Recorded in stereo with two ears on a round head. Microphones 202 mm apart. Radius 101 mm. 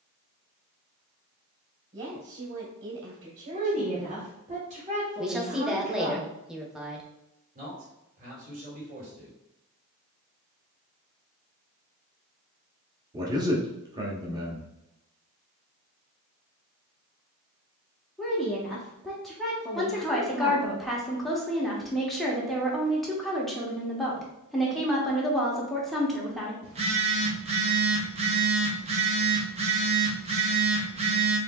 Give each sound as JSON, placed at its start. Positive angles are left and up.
{"t": 1.9, "sound": "a woman speaking", "side_deg": -50, "distance_m": 2.0}
{"t": 3.5, "sound": "a woman speaking", "side_deg": -30, "distance_m": 1.7}
{"t": 5.2, "sound": "a woman speaking", "side_deg": -5, "distance_m": 0.7}
{"t": 7.5, "sound": "a man speaking", "side_deg": -40, "distance_m": 2.0}
{"t": 13.1, "sound": "a man speaking", "side_deg": -20, "distance_m": 0.8}
{"t": 18.2, "sound": "a woman speaking", "side_deg": 0, "distance_m": 0.8}
{"t": 19.8, "sound": "a woman speaking", "side_deg": 0, "distance_m": 1.2}
{"t": 26.6, "sound": "a phone buzzing", "side_deg": -30, "distance_m": 0.8}